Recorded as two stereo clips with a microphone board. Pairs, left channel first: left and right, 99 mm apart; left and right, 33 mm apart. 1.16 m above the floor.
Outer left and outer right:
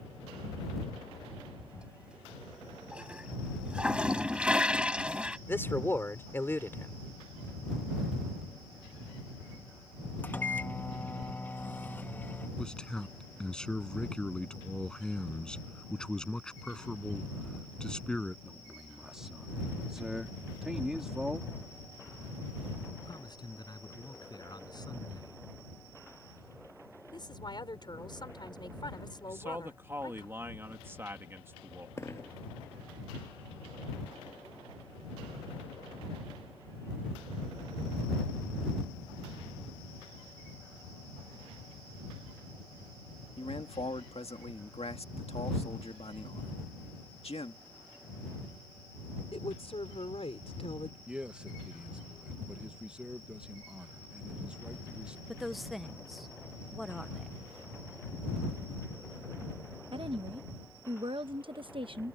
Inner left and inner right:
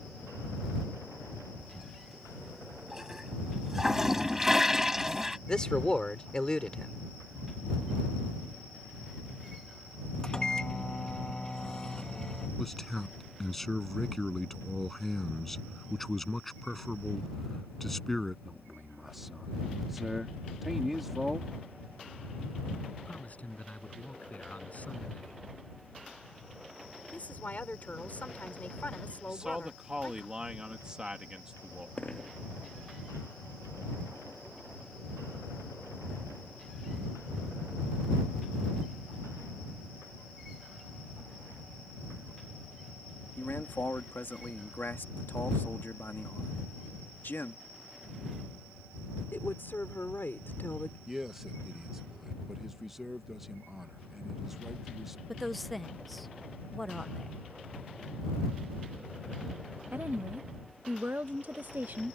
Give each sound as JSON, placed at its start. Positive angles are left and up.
{"t": 1.6, "sound": "a toilet flushing", "side_deg": -10}
{"t": 5.5, "sound": "a man speaking", "side_deg": 20}
{"t": 10.2, "sound": "a microwave", "side_deg": 20}
{"t": 12.6, "sound": "a man speaking", "side_deg": 5}
{"t": 18.4, "sound": "a man speaking", "side_deg": -5}
{"t": 23.1, "sound": "a man speaking", "side_deg": 45}
{"t": 27.1, "sound": "a woman speaking", "side_deg": 50}
{"t": 29.2, "sound": "a man speaking", "side_deg": -25}
{"t": 32.0, "sound": "a dropped coin", "side_deg": 25}
{"t": 43.4, "sound": "a man speaking", "side_deg": 80}
{"t": 49.3, "sound": "a woman speaking", "side_deg": 80}
{"t": 51.1, "sound": "a man speaking", "side_deg": -10}
{"t": 55.3, "sound": "a woman speaking", "side_deg": 0}
{"t": 59.9, "sound": "a woman speaking", "side_deg": -60}